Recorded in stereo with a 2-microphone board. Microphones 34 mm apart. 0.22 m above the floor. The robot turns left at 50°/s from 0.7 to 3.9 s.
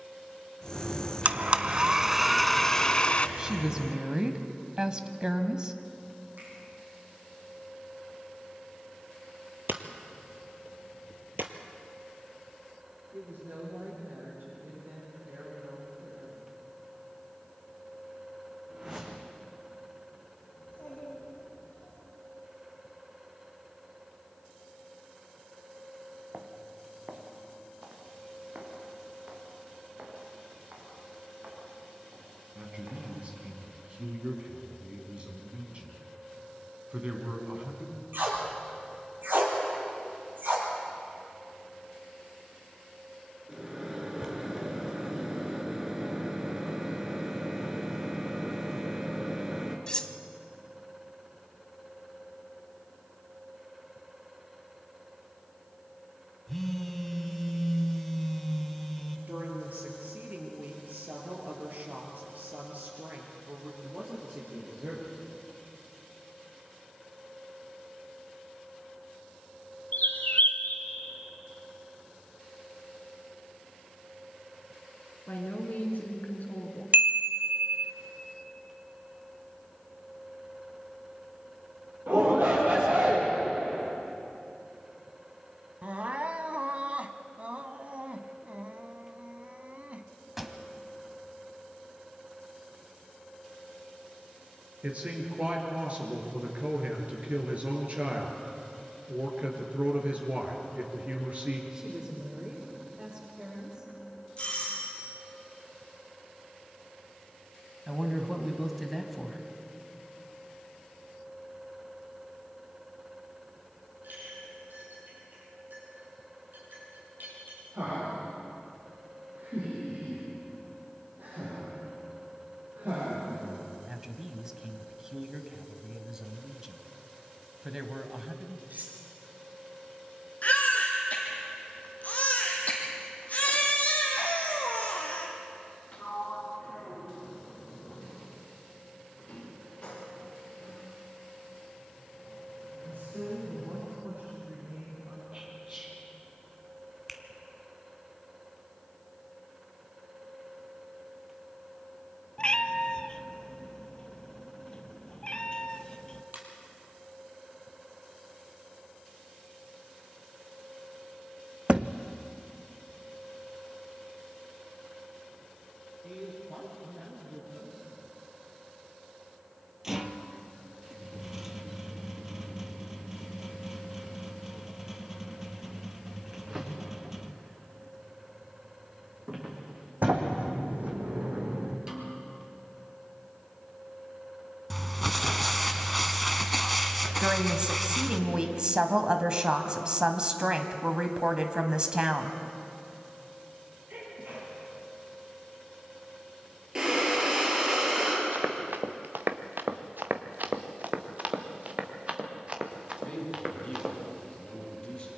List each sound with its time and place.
1.2 s a blender: 125° right, 0.8 m; by 3.3 s 135° left, 0.8 m
3.4 s a woman speaking: 20° right (ahead or behind), 1.0 m; by 5.8 s 25° right (ahead or behind), 1.0 m
6.4 s a finger snap: 65° right (ahead or behind), 9 m
9.7 s hammering: 80° right, 1.4 m
13.1 s a woman speaking: 85° right, 9 m
18.7 s a whoosh: 30° right (ahead or behind), 3 m
20.6 s a child speaking: 45° left (ahead or behind), 8.5 m
26.3 s footsteps: 40° right (ahead or behind), 1.9 m; by 33.5 s 50° right (ahead or behind), 10.5 m
32.5 s a man speaking: 35° right (ahead or behind), 2 m
38.1 s tape being pulled: 75° right (ahead or behind), 4 m
43.5 s a microwave: 20° right (ahead or behind), 2 m
49.9 s cutlery clinking: 25° left (ahead or behind), 0.7 m
56.5 s a phone buzzing: 5° left (ahead or behind), 1.5 m
59.3 s a woman speaking: 60° right (ahead or behind), 4 m
63.8 s a man speaking: 50° right (ahead or behind), 4 m
69.9 s a bird: 65° left (ahead or behind), 1.3 m
75.3 s a woman speaking: 55° left (ahead or behind), 3 m
76.9 s a chime: 65° right (ahead or behind), 0.9 m
82.1 s a shout: 70° right (ahead or behind), 8 m
85.8 s crying: 45° right (ahead or behind), 0.9 m
90.4 s a pop: 5° right (ahead or behind), 1.5 m
94.8 s a man speaking: 40° right (ahead or behind), 3.5 m
101.7 s a woman speaking: 25° right (ahead or behind), 7.5 m
104.4 s a doorbell: 35° left (ahead or behind), 8 m
107.9 s a man speaking: centre (ahead or behind), 1.7 m
114.0 s a clink: 70° right (ahead or behind), 5.5 m
117.7 s laughter: 80° right, 8.5 m
123.9 s a man speaking: 15° right (ahead or behind), 1.3 m
128.7 s cutlery clinking: 60° right (ahead or behind), 2.5 m
130.4 s a baby crying: 50° left (ahead or behind), 3 m
135.9 s a sliding door: 35° left (ahead or behind), 5.5 m
142.8 s a man speaking: 80° right, 9 m
145.3 s whispering: 35° right (ahead or behind), 5 m
147.1 s a finger snap: centre (ahead or behind), 1.7 m
152.4 s a cat meowing: 30° left (ahead or behind), 0.7 m
156.3 s a ringtone: 65° right (ahead or behind), 3 m
161.7 s a thud: 35° right (ahead or behind), 0.8 m
166.0 s a man speaking: 5° right (ahead or behind), 3.5 m
169.8 s a rattle: 10° right (ahead or behind), 1.3 m
176.3 s a drawer: 30° right (ahead or behind), 4 m
180.0 s a sliding door: 55° right (ahead or behind), 2.5 m
181.9 s a snare drum: 20° right (ahead or behind), 4.5 m
184.7 s crumpling: centre (ahead or behind), 0.9 m
187.2 s a woman speaking: 25° right (ahead or behind), 1.2 m
193.9 s a sneeze: 70° right (ahead or behind), 7.5 m
196.8 s breathing: 20° right (ahead or behind), 4.5 m
198.3 s running footsteps: 60° right (ahead or behind), 1.3 m; by 204.0 s 30° right (ahead or behind), 3.5 m
203.1 s a man speaking: 30° left (ahead or behind), 7.5 m